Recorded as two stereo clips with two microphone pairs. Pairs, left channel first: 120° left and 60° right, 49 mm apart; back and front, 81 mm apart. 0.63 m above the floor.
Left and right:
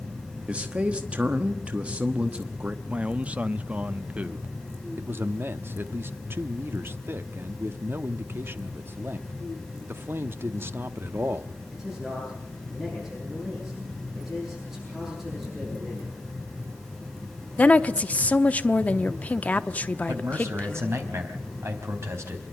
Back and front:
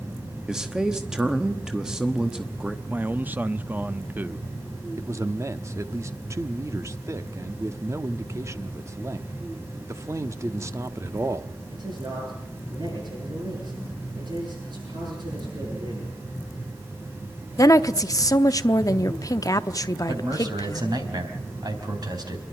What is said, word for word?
His face turned to a semblance of gray. My own son's gone, too. It was immense, at least two meters thick, and with no indication of its length. The flames didn't stop it at all. It is not negative in the least. It is as positive as good as new. Then I could see so much more than your pink apple tree by but the Mercer, pig pen. It's a nightmare, I protested.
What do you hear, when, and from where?
0.5 s a man speaking: 80° right, 1.1 m
2.9 s a man speaking: 45° right, 0.6 m
5.0 s a man speaking: 40° right, 0.9 m
11.7 s a man speaking: 25° left, 9.5 m
17.6 s a woman speaking: 165° left, 0.8 m
20.1 s a man speaking: 35° right, 4 m